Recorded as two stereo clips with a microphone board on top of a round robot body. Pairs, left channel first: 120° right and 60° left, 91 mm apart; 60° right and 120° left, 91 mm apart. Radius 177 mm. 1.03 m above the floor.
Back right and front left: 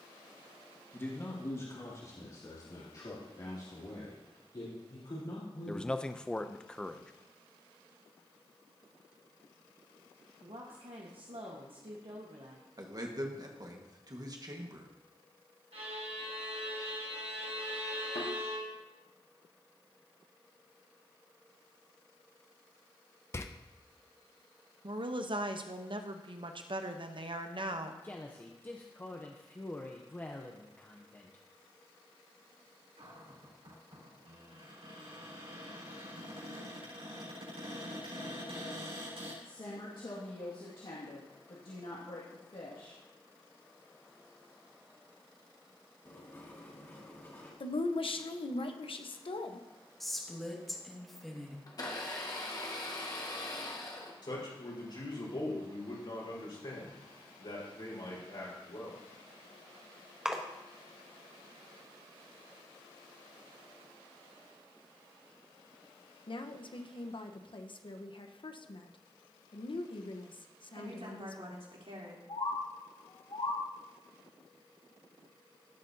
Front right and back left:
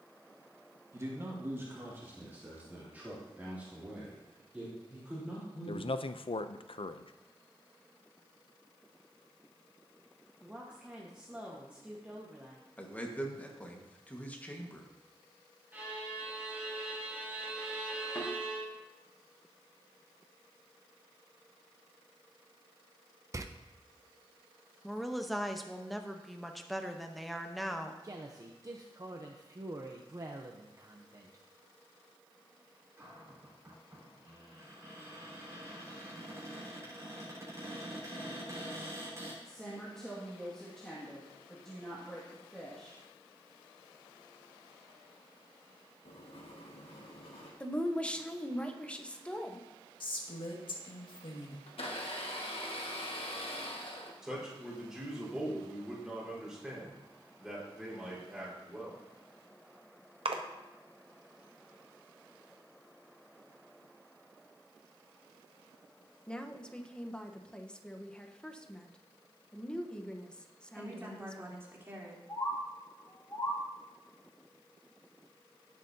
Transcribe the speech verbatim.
He did not lose consciousness as the truck bounced away, yet he could not move. There was nothing for it but courage. He walks kind of slow and stooped over like. And led them at length to his chamber. Marilla's eyes will never be much better than they are now. Jealousy, discord, and fury dwell in the convent. Simmer till he yields it tender, but do not break the fish. The moon was shining right where she stood. Split infinity. Such were the Jews of old we would not understand, that they might act well. Now as we came by the place where we had first met, a new eagerness sounded on our one as the carriage.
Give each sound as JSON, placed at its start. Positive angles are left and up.
{"t": 0.9, "sound": "a man speaking", "azimuth_deg": 175, "distance_m": 1.8}
{"t": 5.7, "sound": "a man speaking", "azimuth_deg": -40, "distance_m": 0.6}
{"t": 10.4, "sound": "a woman speaking", "azimuth_deg": 45, "distance_m": 1.5}
{"t": 12.8, "sound": "a man speaking", "azimuth_deg": 15, "distance_m": 1.7}
{"t": 15.7, "sound": "a violin", "azimuth_deg": 50, "distance_m": 2.0}
{"t": 18.1, "sound": "a thud", "azimuth_deg": -115, "distance_m": 2.5}
{"t": 23.3, "sound": "a door slam", "azimuth_deg": 180, "distance_m": 0.6}
{"t": 24.8, "sound": "a woman speaking", "azimuth_deg": 30, "distance_m": 1.0}
{"t": 28.0, "sound": "a man speaking", "azimuth_deg": 170, "distance_m": 0.9}
{"t": 33.0, "sound": "a cupboard door", "azimuth_deg": 65, "distance_m": 5.0}
{"t": 39.4, "sound": "a woman speaking", "azimuth_deg": -145, "distance_m": 2.0}
{"t": 46.0, "sound": "writing", "azimuth_deg": -55, "distance_m": 2.0}
{"t": 47.6, "sound": "a woman speaking", "azimuth_deg": -135, "distance_m": 1.2}
{"t": 50.0, "sound": "a woman speaking", "azimuth_deg": -30, "distance_m": 2.0}
{"t": 51.7, "sound": "a blender", "azimuth_deg": -70, "distance_m": 1.9}
{"t": 54.2, "sound": "a man speaking", "azimuth_deg": -155, "distance_m": 4.5}
{"t": 60.2, "sound": "a splash", "azimuth_deg": 140, "distance_m": 1.0}
{"t": 66.3, "sound": "a woman speaking", "azimuth_deg": -140, "distance_m": 1.2}
{"t": 70.7, "sound": "a woman speaking", "azimuth_deg": 55, "distance_m": 3.5}
{"t": 72.3, "sound": "a bird", "azimuth_deg": -115, "distance_m": 3.0}